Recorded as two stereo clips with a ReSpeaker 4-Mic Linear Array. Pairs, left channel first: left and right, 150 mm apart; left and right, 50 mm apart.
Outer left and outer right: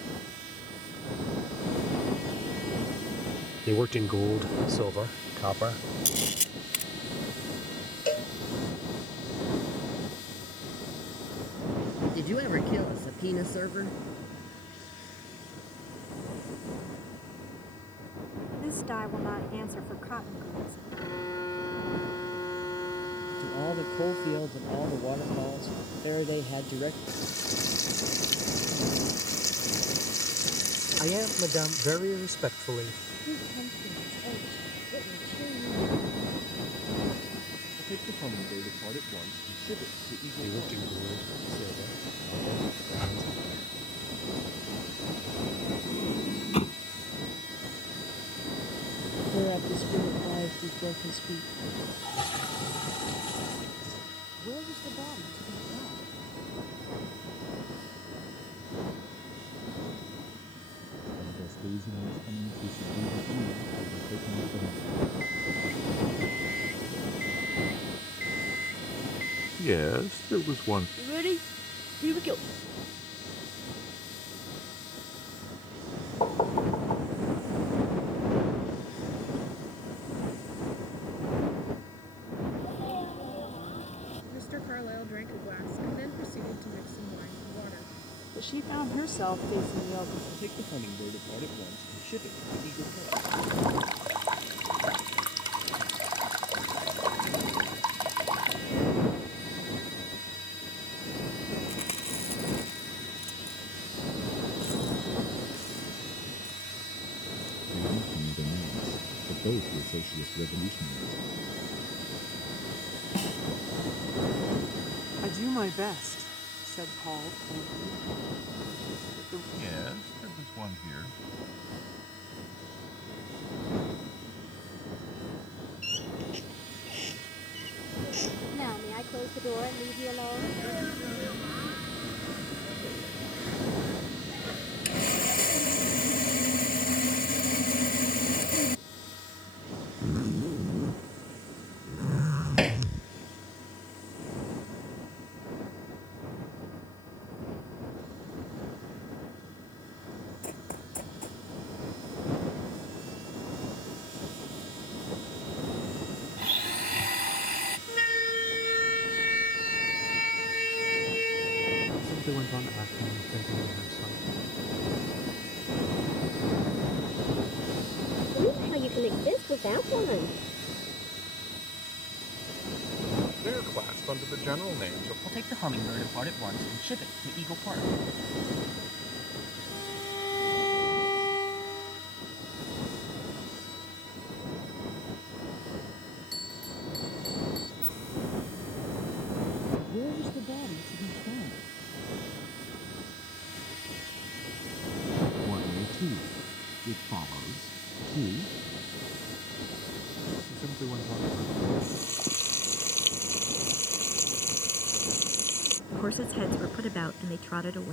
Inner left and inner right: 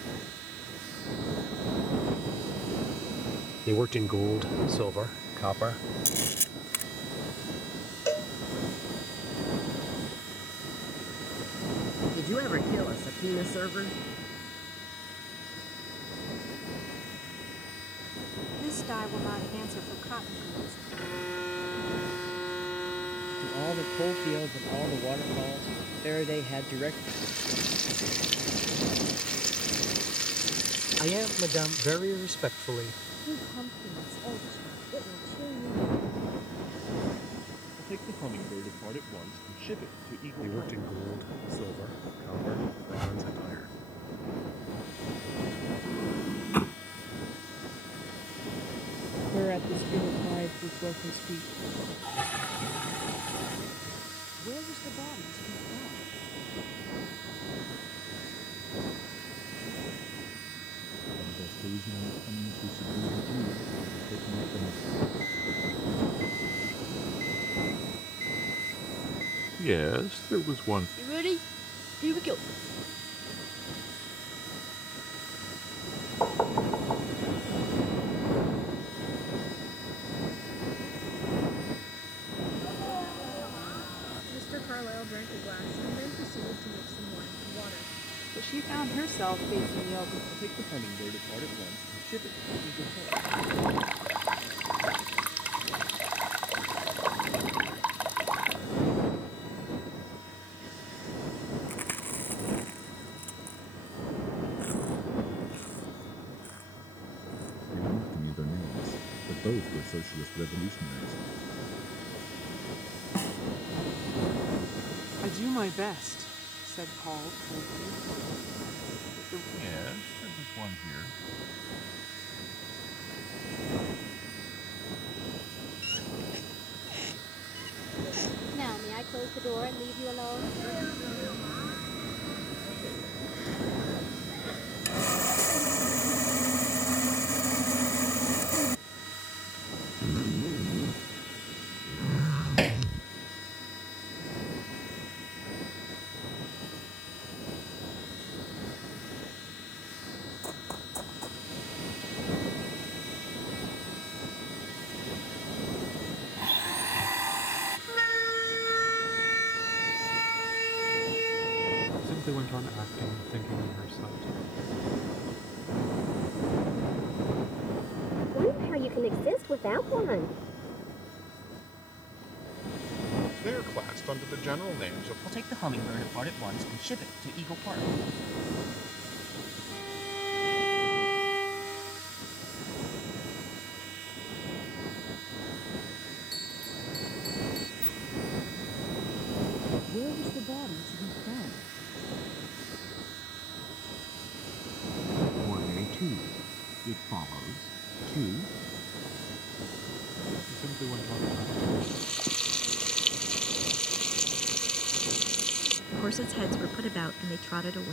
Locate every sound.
3.7 s a man speaking: 10° left (ahead or behind); by 5.8 s 25° right (ahead or behind)
6.0 s a camera shutter: 55° left (ahead or behind)
8.1 s a cowbell: 70° left (ahead or behind)
12.2 s a woman speaking: 70° left (ahead or behind)
18.6 s a woman speaking: 10° left (ahead or behind)
20.9 s a violin: 25° left (ahead or behind)
23.4 s a man speaking: 30° left (ahead or behind)
27.1 s frying: 20° left (ahead or behind)
31.0 s a man speaking: 20° right (ahead or behind)
33.2 s a woman speaking: 70° left (ahead or behind)
37.8 s a man speaking: 20° left (ahead or behind)
40.4 s a man speaking: 55° left (ahead or behind)
42.9 s a whoosh: centre (ahead or behind)
45.9 s a sliding door: 45° left (ahead or behind)
49.3 s a woman speaking: 35° left (ahead or behind)
52.0 s a toilet flushing: 35° left (ahead or behind)
54.4 s a woman speaking: 5° left (ahead or behind)
61.2 s a man speaking: 15° right (ahead or behind)
65.2 s an alarm clock: 75° left (ahead or behind)
69.6 s a man speaking: 15° left (ahead or behind)
71.0 s a child speaking: 10° right (ahead or behind)
76.2 s knocking: 45° left (ahead or behind)
82.6 s a sneeze: 50° left (ahead or behind)
84.3 s a woman speaking: 75° left (ahead or behind)
88.3 s a woman speaking: 30° left (ahead or behind)
90.3 s a man speaking: 50° left (ahead or behind)
93.1 s dripping: 30° right (ahead or behind)
101.7 s chewing: 40° left (ahead or behind)
107.7 s a man speaking: 70° left (ahead or behind)
113.2 s a snare drum: 55° left (ahead or behind)
115.2 s a woman speaking: 15° right (ahead or behind)
119.5 s a man speaking: 5° right (ahead or behind)
125.8 s a squeak: 50° right (ahead or behind)
128.5 s a woman speaking: 20° left (ahead or behind)
130.3 s a sneeze: 10° right (ahead or behind)
134.8 s sawing: 70° left (ahead or behind)
140.0 s a zipper: 20° right (ahead or behind)
142.6 s hammering: 5° right (ahead or behind)
150.4 s running footsteps: 65° left (ahead or behind)
156.4 s a blender: 75° right (ahead or behind)
157.9 s a siren: 65° left (ahead or behind); by 161.9 s 70° left (ahead or behind)
162.0 s a man speaking: 25° left (ahead or behind)
168.2 s a woman speaking: 55° left (ahead or behind)
173.4 s a man speaking: 15° right (ahead or behind)
175.2 s a man speaking: 10° right (ahead or behind)
179.7 s a violin: 25° left (ahead or behind)
186.3 s a bell: centre (ahead or behind)
187.8 s a hiss: 15° right (ahead or behind)
189.9 s a woman speaking: 50° left (ahead or behind)
195.4 s a man speaking: 25° right (ahead or behind)
200.5 s a man speaking: 15° left (ahead or behind)
201.8 s frying: 15° left (ahead or behind)
205.9 s a woman speaking: 10° left (ahead or behind)